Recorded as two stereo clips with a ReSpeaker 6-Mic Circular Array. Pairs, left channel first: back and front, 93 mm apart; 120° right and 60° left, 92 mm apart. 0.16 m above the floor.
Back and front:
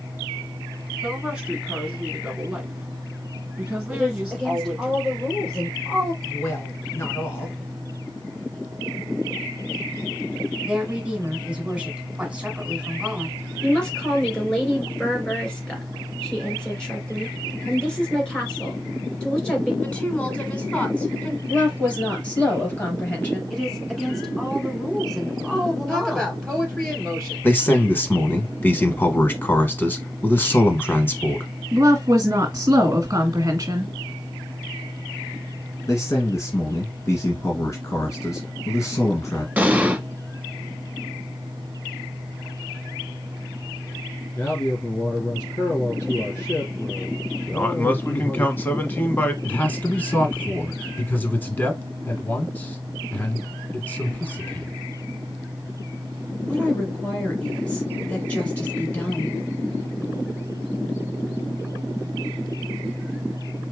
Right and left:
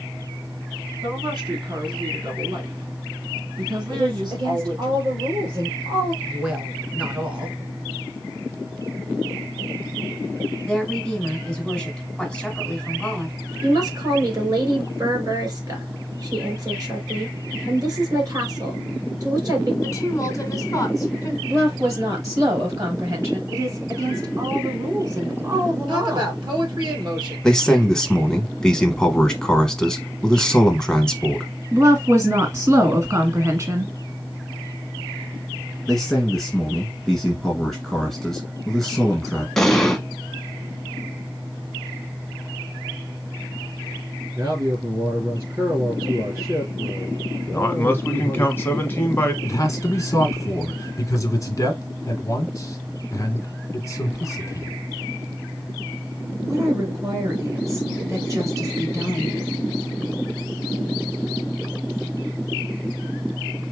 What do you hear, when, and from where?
1.0 s a woman speaking: 80° left, 2.5 m
3.9 s a woman speaking: 95° left, 2.5 m
6.2 s a woman speaking: 130° left, 1.5 m
10.7 s a woman speaking: 55° right, 1.7 m
13.6 s a woman speaking: 100° left, 2.5 m
19.8 s a woman speaking: 115° right, 1.4 m
21.4 s a woman speaking: 110° left, 2.5 m
23.5 s a woman speaking: 95° left, 2.0 m
25.9 s a woman speaking: 95° left, 3.5 m
27.4 s a man speaking: 170° left, 1.0 m
31.7 s a woman speaking: 25° left, 1.6 m
35.9 s a man speaking: 150° left, 1.7 m
39.6 s an explosion: 45° right, 1.1 m
44.4 s a man speaking: 120° left, 2.5 m
47.5 s a man speaking: 145° right, 1.1 m
49.4 s a man speaking: 125° right, 1.3 m
56.4 s a woman speaking: 105° left, 2.5 m